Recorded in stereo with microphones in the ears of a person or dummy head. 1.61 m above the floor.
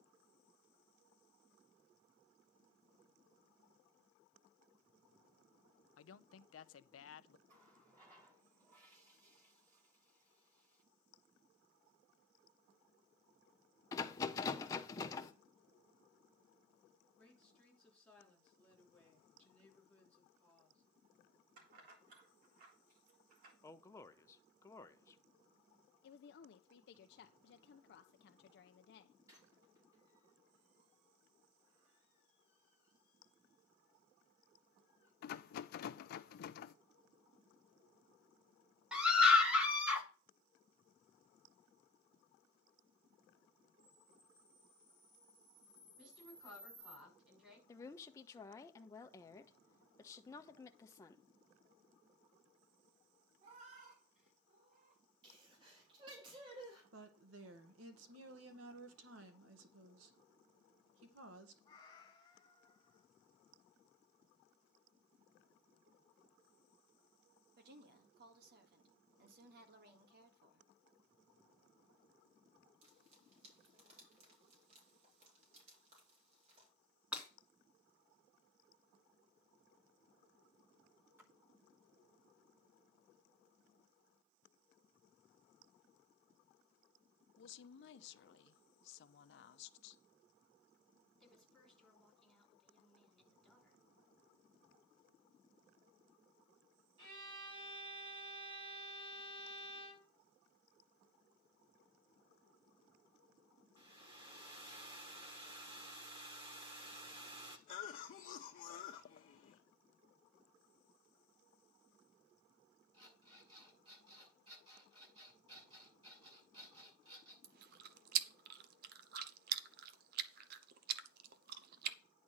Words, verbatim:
I don't think that's a bad... Great streets of silence led away to neighborhoods of pause. Oh, glorious, glorious. It was the only three-figure check which had come across the counter during the day. Mister Micawber coughed and drank. The room should be dry and well aired, but should not admit the sun. But there, it's merely a matter of time, I suppose. He paused. Virginia called a servant, and soon had Lorraine cared for. Was he miserly? Someone asked. It was first you were walking out with a young man and his daughter.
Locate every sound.
6.0 s a man speaking: 75° left (ahead or behind), 0.7 m
7.5 s a running tap: 25° right (ahead or behind), 8 m
13.9 s a rattle: 20° left (ahead or behind), 1.0 m
17.2 s a woman speaking: 5° left (ahead or behind), 4 m
21.6 s keys jangling: 55° right (ahead or behind), 2 m
23.6 s a man speaking: 15° left (ahead or behind), 0.9 m
26.0 s a woman speaking: 60° left (ahead or behind), 0.7 m
29.3 s a squeak: 20° right (ahead or behind), 3 m
35.2 s a rattle: 60° left (ahead or behind), 0.5 m
38.9 s a scream: 10° right (ahead or behind), 2.5 m
43.8 s a camera shutter: 10° right (ahead or behind), 7.5 m
46.0 s a woman speaking: 5° right (ahead or behind), 6.5 m
47.7 s a woman speaking: 20° left (ahead or behind), 1.1 m
53.4 s a cat meowing: 40° right (ahead or behind), 1.1 m
55.2 s a sneeze: 30° right (ahead or behind), 3 m
56.9 s a woman speaking: 85° right, 1.6 m
61.6 s a cat meowing: 25° left (ahead or behind), 2 m
67.6 s a woman speaking: 60° right (ahead or behind), 1.8 m
72.8 s frying: 40° right (ahead or behind), 4 m
77.1 s breaking glass: 10° right (ahead or behind), 3 m
81.2 s a splash: 15° right (ahead or behind), 1.1 m
87.4 s a woman speaking: 65° left (ahead or behind), 0.9 m
91.2 s a woman speaking: centre (ahead or behind), 4.5 m
97.0 s a violin: 30° right (ahead or behind), 6 m
103.8 s a hair dryer: 30° right (ahead or behind), 1.3 m
107.7 s a cough: 50° left (ahead or behind), 0.7 m
112.9 s an alarm clock: 30° right (ahead or behind), 7.5 m
117.4 s chewing: 55° right (ahead or behind), 0.8 m